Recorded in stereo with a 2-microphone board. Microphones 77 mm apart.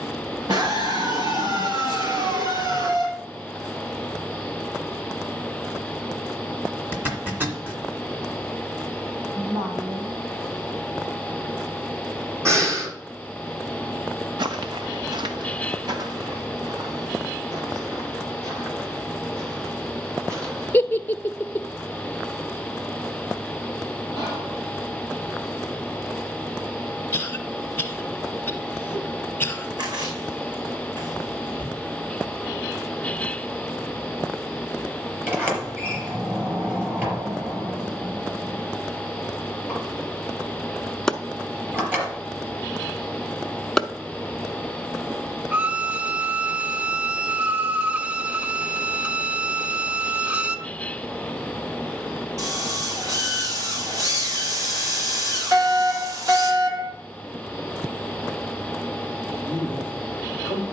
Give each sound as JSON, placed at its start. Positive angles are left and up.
{"t": 0.5, "sound": "a scream", "side_deg": -65, "distance_m": 2.5}
{"t": 6.9, "sound": "a zipper", "side_deg": -25, "distance_m": 1.8}
{"t": 9.3, "sound": "a woman speaking", "side_deg": -60, "distance_m": 3.0}
{"t": 12.4, "sound": "breathing", "side_deg": -35, "distance_m": 1.9}
{"t": 14.4, "sound": "footsteps", "side_deg": -75, "distance_m": 1.3}
{"t": 20.7, "sound": "a giggle", "side_deg": 30, "distance_m": 0.5}
{"t": 24.1, "sound": "whispering", "side_deg": -55, "distance_m": 4.0}
{"t": 27.1, "sound": "a cough", "side_deg": 30, "distance_m": 1.2}
{"t": 29.8, "sound": "a splash", "side_deg": -65, "distance_m": 4.5}
{"t": 35.3, "sound": "a sliding door", "side_deg": -25, "distance_m": 4.0}
{"t": 41.1, "sound": "chopping", "side_deg": 5, "distance_m": 0.6}
{"t": 45.5, "sound": "a violin", "side_deg": -20, "distance_m": 0.5}
{"t": 52.4, "sound": "a drill", "side_deg": -45, "distance_m": 3.5}
{"t": 55.5, "sound": "a fire alarm", "side_deg": -45, "distance_m": 3.5}
{"t": 59.4, "sound": "a man speaking", "side_deg": -65, "distance_m": 4.0}